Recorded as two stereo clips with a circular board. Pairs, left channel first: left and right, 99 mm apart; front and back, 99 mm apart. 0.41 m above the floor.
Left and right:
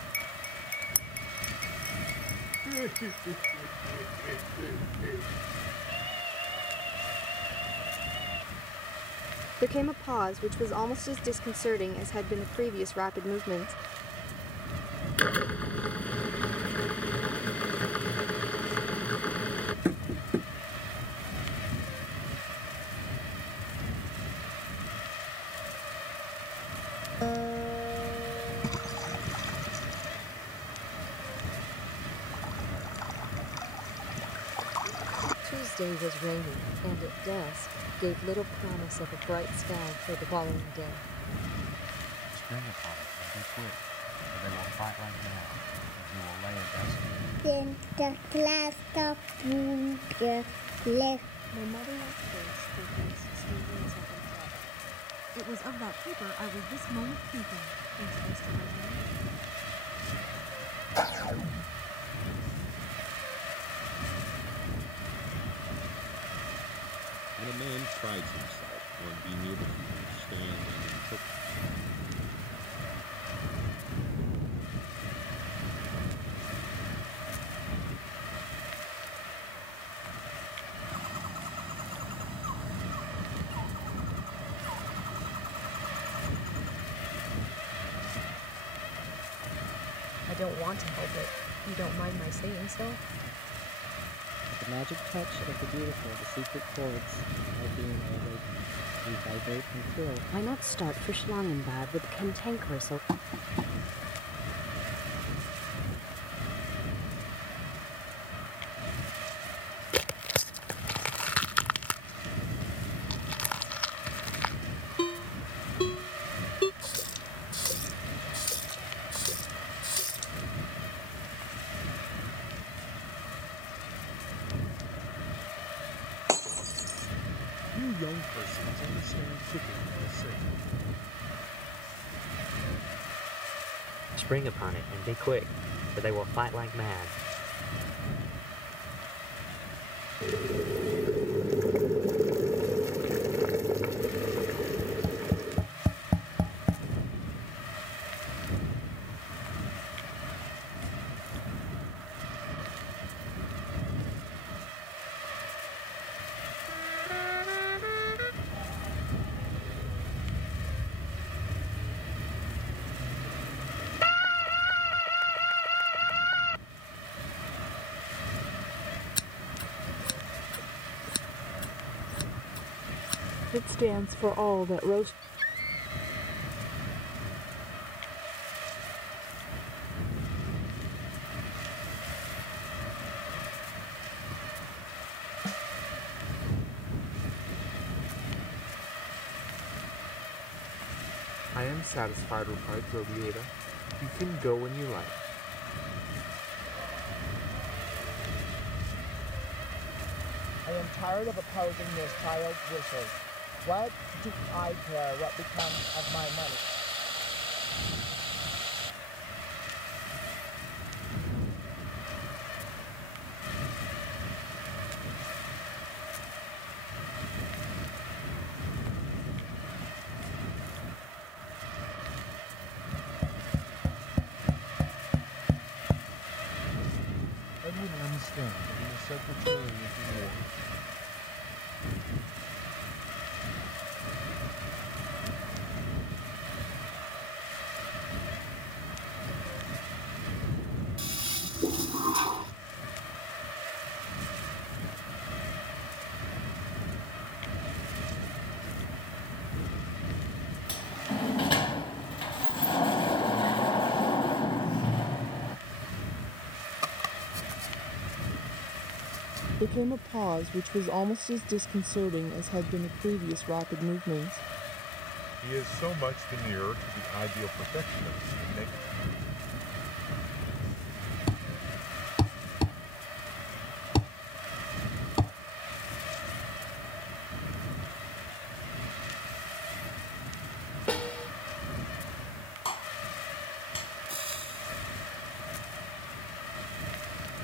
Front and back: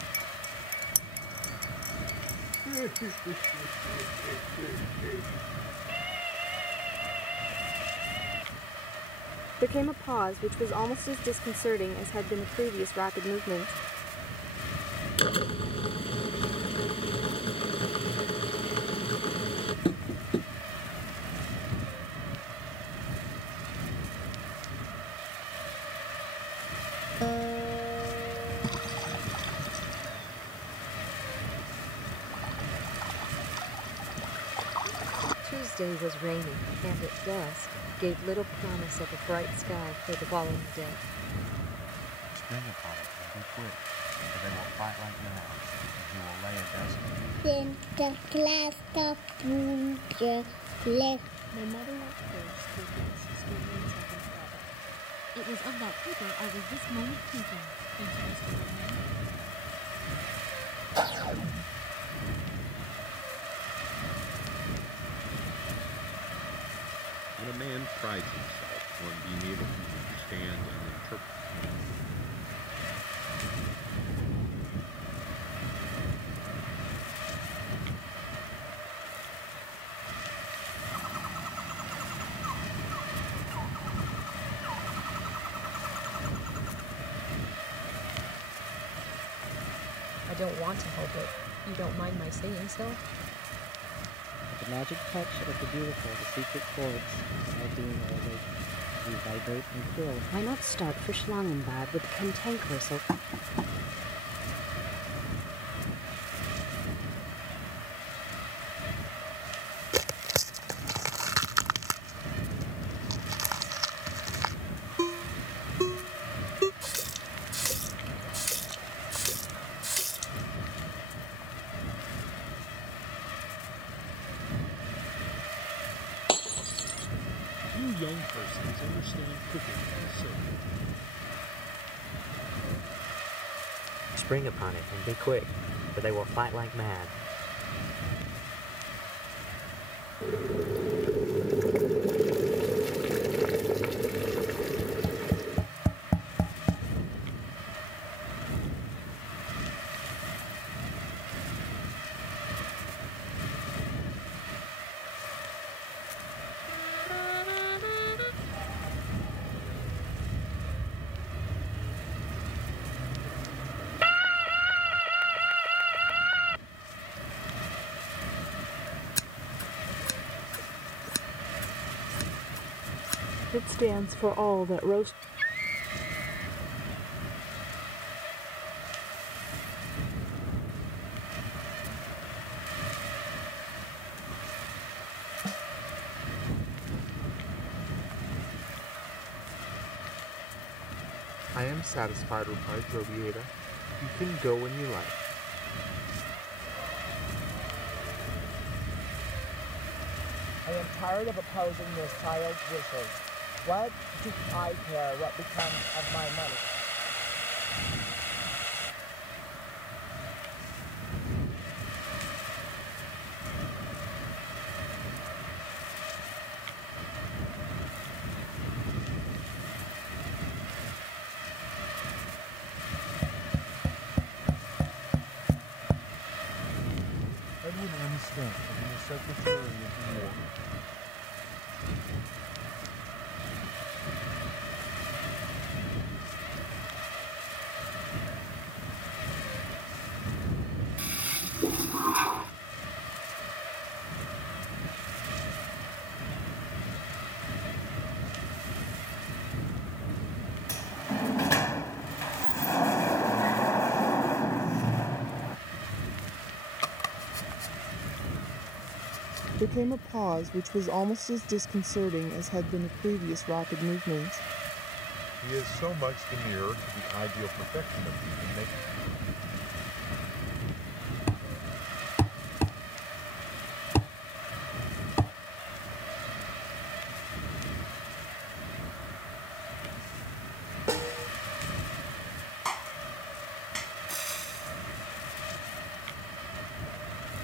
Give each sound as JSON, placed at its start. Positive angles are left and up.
{"t": 0.1, "sound": "cutlery clinking", "azimuth_deg": 165}
{"t": 2.6, "sound": "laughter", "azimuth_deg": 10}
{"t": 5.9, "sound": "a scream", "azimuth_deg": -105}
{"t": 9.6, "sound": "a woman speaking", "azimuth_deg": 20}
{"t": 15.2, "sound": "a drill", "azimuth_deg": 15}
{"t": 19.9, "sound": "tapping", "azimuth_deg": -20}
{"t": 27.2, "sound": "a guitar", "azimuth_deg": 40}
{"t": 28.6, "sound": "a splash", "azimuth_deg": 40}
{"t": 35.4, "sound": "a woman speaking", "azimuth_deg": 105}
{"t": 42.4, "sound": "a man speaking", "azimuth_deg": 130}
{"t": 47.4, "sound": "singing", "azimuth_deg": -155}
{"t": 51.5, "sound": "a woman speaking", "azimuth_deg": -155}
{"t": 55.4, "sound": "a woman speaking", "azimuth_deg": -150}
{"t": 61.0, "sound": "a whoosh", "azimuth_deg": 140}
{"t": 67.4, "sound": "a man speaking", "azimuth_deg": -105}
{"t": 80.9, "sound": "a bird", "azimuth_deg": -100}
{"t": 90.3, "sound": "a woman speaking", "azimuth_deg": 140}
{"t": 94.5, "sound": "a man speaking", "azimuth_deg": -80}
{"t": 100.3, "sound": "a woman speaking", "azimuth_deg": 50}
{"t": 103.1, "sound": "tapping", "azimuth_deg": -120}
{"t": 109.9, "sound": "tearing paper", "azimuth_deg": 155}
{"t": 115.0, "sound": "a ringtone", "azimuth_deg": 120}
{"t": 116.8, "sound": "a running tap", "azimuth_deg": 90}
{"t": 126.3, "sound": "breaking glass", "azimuth_deg": -30}
{"t": 127.8, "sound": "a man speaking", "azimuth_deg": 35}
{"t": 134.2, "sound": "a man speaking", "azimuth_deg": -150}
{"t": 140.2, "sound": "boiling", "azimuth_deg": -90}
{"t": 144.8, "sound": "tapping", "azimuth_deg": -55}
{"t": 156.7, "sound": "a trumpet", "azimuth_deg": -35}
{"t": 158.4, "sound": "a dog barking", "azimuth_deg": -75}
{"t": 164.0, "sound": "a scream", "azimuth_deg": 120}
{"t": 169.2, "sound": "scissors", "azimuth_deg": 55}
{"t": 173.5, "sound": "a woman speaking", "azimuth_deg": -135}
{"t": 175.2, "sound": "a scream", "azimuth_deg": -75}
{"t": 185.4, "sound": "a snare drum", "azimuth_deg": 140}
{"t": 191.6, "sound": "a man speaking", "azimuth_deg": 120}
{"t": 196.6, "sound": "a dog barking", "azimuth_deg": -130}
{"t": 200.7, "sound": "a woman speaking", "azimuth_deg": 55}
{"t": 205.6, "sound": "a hiss", "azimuth_deg": -65}
{"t": 222.9, "sound": "tapping", "azimuth_deg": -140}
{"t": 227.6, "sound": "a man speaking", "azimuth_deg": 50}
{"t": 229.4, "sound": "a violin", "azimuth_deg": -115}
{"t": 241.0, "sound": "a toilet flushing", "azimuth_deg": -110}
{"t": 250.7, "sound": "a sliding door", "azimuth_deg": 60}
{"t": 256.8, "sound": "chopping", "azimuth_deg": -45}
{"t": 259.6, "sound": "a woman speaking", "azimuth_deg": -125}
{"t": 265.4, "sound": "a man speaking", "azimuth_deg": 140}
{"t": 271.3, "sound": "a thud", "azimuth_deg": 65}
{"t": 280.9, "sound": "a snare drum", "azimuth_deg": 155}
{"t": 282.6, "sound": "a clap", "azimuth_deg": 85}
{"t": 284.1, "sound": "frying", "azimuth_deg": -90}